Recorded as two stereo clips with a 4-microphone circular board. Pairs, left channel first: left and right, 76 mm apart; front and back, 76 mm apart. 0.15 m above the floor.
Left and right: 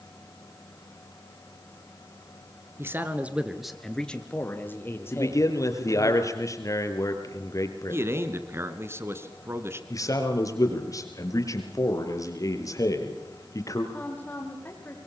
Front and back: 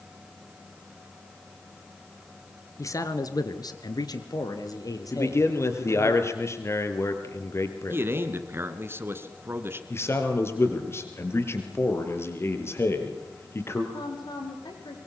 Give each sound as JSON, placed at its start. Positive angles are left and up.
{"t": 2.8, "sound": "a man speaking", "azimuth_deg": -40, "distance_m": 2.0}
{"t": 5.1, "sound": "a man speaking", "azimuth_deg": 50, "distance_m": 3.5}
{"t": 7.9, "sound": "a man speaking", "azimuth_deg": -135, "distance_m": 2.0}
{"t": 9.9, "sound": "a man speaking", "azimuth_deg": 55, "distance_m": 4.5}
{"t": 13.9, "sound": "a woman speaking", "azimuth_deg": 20, "distance_m": 6.5}